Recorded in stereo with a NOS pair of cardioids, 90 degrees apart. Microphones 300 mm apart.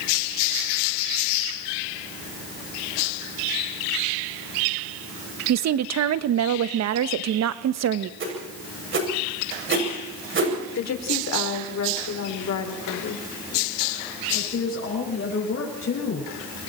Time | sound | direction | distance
5.5 | a woman speaking | 60° right | 1.1 m
8.2 | a whoosh | 40° right | 7.5 m
10.8 | a woman speaking | 60° left | 4 m
14.3 | a woman speaking | 45° left | 6 m